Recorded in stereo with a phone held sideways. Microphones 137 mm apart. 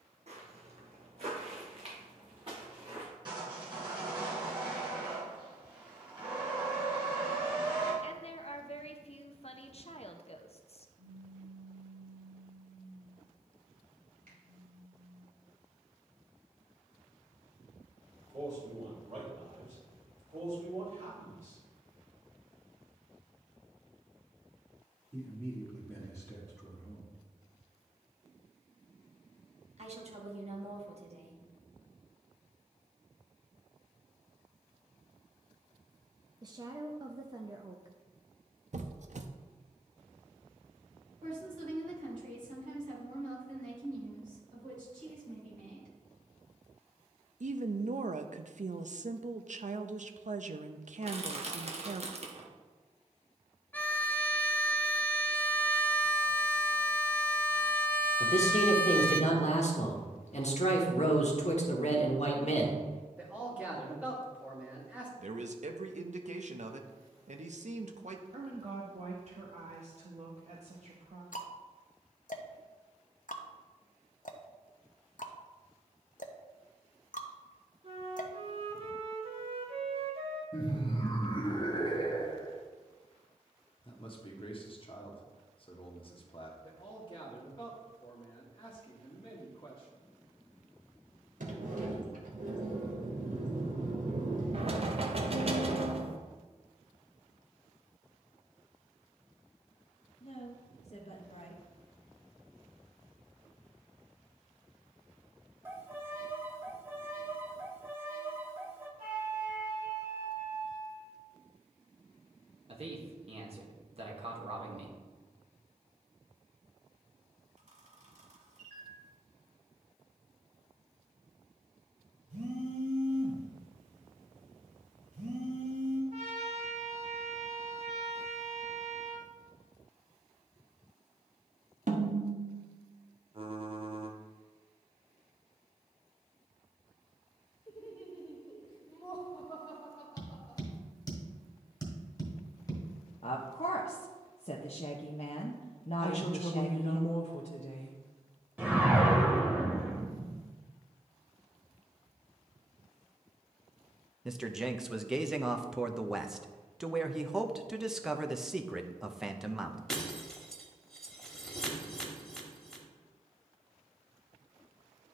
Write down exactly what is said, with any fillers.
And there are very few funny child ghosts. Of course we want bright lives. Of course we want happiness. He immediately bent his steps toward home. I shall trouble you no more for today. The shadow of the Thunder Oak. Persons living in the country sometimes have more milk than they can use, of which cheese may be made. Even Nora could feel a simple, childish pleasure in candles and carrots. But this state of things did not last long, and strife rose twixt the red and white men. They all gathered about the poor man and asked. There is every indication of it, and he seemed quite... Ermengarde wiped her eyes to look at such a crime. That must be Grace's child, said old Missus Platt. They all gathered about the poor man, asking him many questions. No, said Button-Bright. A thief, he answered, that I caught robbing me. Of course, said the Shaggy Man, nodding I shall trouble you no more for today. Mister Jenks was gazing off toward the west, to where he hoped to discover the secret of Phantom Mountain.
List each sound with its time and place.
0.3 s footsteps: 55° right (ahead or behind), 1.8 m; by 3.1 s 35° right (ahead or behind), 4 m
3.2 s sawing: 35° right (ahead or behind), 3 m
8.0 s a woman speaking: 50° left (ahead or behind), 0.7 m
11.0 s a pop: 55° right (ahead or behind), 1.1 m
14.3 s a finger snap: 80° right, 3.5 m
18.3 s a man speaking: 55° right (ahead or behind), 3 m
25.1 s a man speaking: centre (ahead or behind), 1.7 m
29.8 s a woman speaking: 50° right (ahead or behind), 1.4 m
36.4 s a woman speaking: 30° right (ahead or behind), 0.5 m
38.7 s a squeak: 60° right (ahead or behind), 0.5 m
41.2 s a woman speaking: 70° right (ahead or behind), 3.5 m
47.4 s a woman speaking: 60° right (ahead or behind), 0.5 m
51.0 s crushing: 50° right (ahead or behind), 1.0 m
53.7 s a violin: 15° left (ahead or behind), 0.7 m
58.2 s a man speaking: 55° left (ahead or behind), 1.3 m
63.2 s a man speaking: 10° right (ahead or behind), 2 m
65.2 s a man speaking: 60° right (ahead or behind), 0.7 m
68.3 s a woman speaking: 55° right (ahead or behind), 1.0 m
71.3 s ticking: 75° left (ahead or behind), 0.7 m
77.8 s a flute: 45° right (ahead or behind), 1.0 m
80.5 s laughter: 35° left (ahead or behind), 0.9 m
83.8 s a man speaking: 40° left (ahead or behind), 1.2 m
86.6 s a man speaking: 30° left (ahead or behind), 1.3 m
91.4 s a sliding door: 70° right (ahead or behind), 1.2 m
94.5 s knocking: 45° right (ahead or behind), 0.7 m
100.2 s a woman speaking: 50° left (ahead or behind), 0.8 m
105.7 s a violin: 15° right (ahead or behind), 1.0 m
109.0 s a flute: 85° right, 2.5 m
112.7 s a man speaking: 45° right (ahead or behind), 1.4 m
117.6 s a camera shutter: 60° right (ahead or behind), 1.4 m
122.3 s a phone buzzing: 60° right (ahead or behind), 2 m
126.1 s a trumpet: 55° right (ahead or behind), 1.1 m
131.9 s a snare drum: 70° right (ahead or behind), 1.0 m
133.3 s typing on a keyboard: 40° right (ahead or behind), 0.7 m
137.7 s laughter: 25° left (ahead or behind), 1.0 m
140.2 s tapping: 25° left (ahead or behind), 1.6 m
143.2 s a woman speaking: 55° left (ahead or behind), 0.6 m
146.0 s a woman speaking: 55° left (ahead or behind), 0.7 m
148.6 s a whoosh: 15° right (ahead or behind), 1.2 m
154.2 s a man speaking: 5° right (ahead or behind), 0.5 m
159.9 s breaking glass: 5° left (ahead or behind), 1.2 m